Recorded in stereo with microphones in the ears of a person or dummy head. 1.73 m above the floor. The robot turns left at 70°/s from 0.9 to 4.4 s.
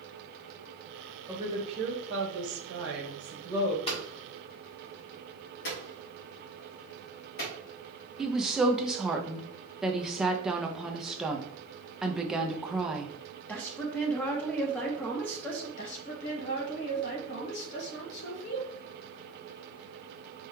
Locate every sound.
1.3 s a woman speaking: 10° right, 1.4 m; by 3.8 s 175° left, 1.4 m
3.9 s hammering: 30° left (ahead or behind), 1.6 m; by 7.5 s 60° left (ahead or behind), 1.6 m
8.2 s a woman speaking: centre (ahead or behind), 0.6 m
13.5 s a woman speaking: 10° left (ahead or behind), 0.8 m
15.8 s a woman speaking: 60° left (ahead or behind), 1.7 m